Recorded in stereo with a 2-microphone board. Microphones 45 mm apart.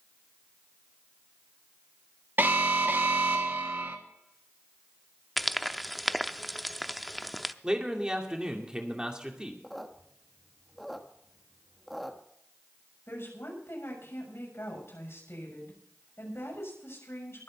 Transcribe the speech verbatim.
Later in the afternoon came the master thief. There's one thing I can't make out, I stated, and that is the strange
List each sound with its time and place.
2.4 s an alarm: 40° right (ahead or behind), 1.4 m
5.4 s frying: centre (ahead or behind), 0.6 m
7.6 s a man speaking: 15° right (ahead or behind), 2.5 m
9.6 s a squeak: centre (ahead or behind), 1.3 m
13.1 s a woman speaking: 65° left (ahead or behind), 6.5 m